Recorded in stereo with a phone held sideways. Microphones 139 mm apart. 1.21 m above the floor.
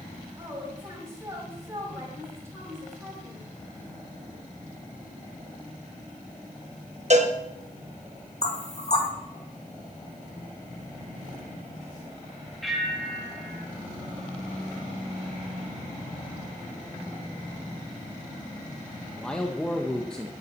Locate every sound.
0.4 s a woman speaking: 20° right (ahead or behind), 4.5 m
7.1 s a cowbell: 50° right (ahead or behind), 1.2 m
8.4 s knocking: 50° left (ahead or behind), 1.7 m
12.6 s a bell: centre (ahead or behind), 2.5 m
19.2 s a man speaking: 5° left (ahead or behind), 0.8 m